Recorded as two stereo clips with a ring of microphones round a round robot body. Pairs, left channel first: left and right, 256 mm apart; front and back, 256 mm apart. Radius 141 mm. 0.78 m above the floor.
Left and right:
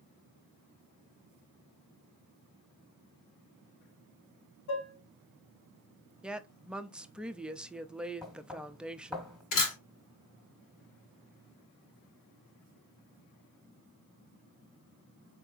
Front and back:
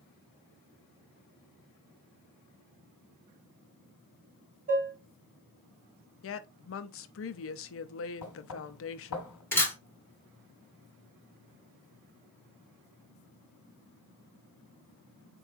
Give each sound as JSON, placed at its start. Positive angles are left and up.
{"t": 4.7, "sound": "dishes clattering", "azimuth_deg": 125, "distance_m": 3.5}
{"t": 6.2, "sound": "a woman speaking", "azimuth_deg": -5, "distance_m": 0.6}
{"t": 8.2, "sound": "knocking", "azimuth_deg": 0, "distance_m": 1.8}
{"t": 9.5, "sound": "a camera shutter", "azimuth_deg": 80, "distance_m": 2.5}